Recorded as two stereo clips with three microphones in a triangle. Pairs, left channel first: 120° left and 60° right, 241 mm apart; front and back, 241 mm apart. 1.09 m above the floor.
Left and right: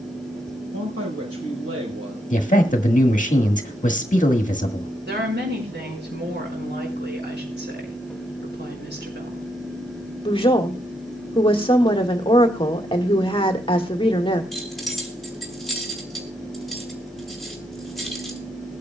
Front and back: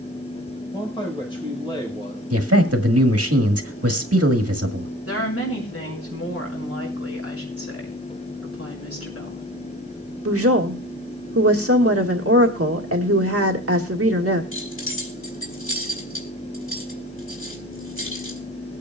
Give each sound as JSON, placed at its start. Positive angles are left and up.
{"t": 0.7, "sound": "a man speaking", "azimuth_deg": -70, "distance_m": 4.5}
{"t": 2.3, "sound": "a man speaking", "azimuth_deg": 175, "distance_m": 1.7}
{"t": 5.1, "sound": "a woman speaking", "azimuth_deg": -15, "distance_m": 5.5}
{"t": 10.2, "sound": "a woman speaking", "azimuth_deg": -175, "distance_m": 1.6}
{"t": 14.5, "sound": "keys jangling", "azimuth_deg": 30, "distance_m": 2.5}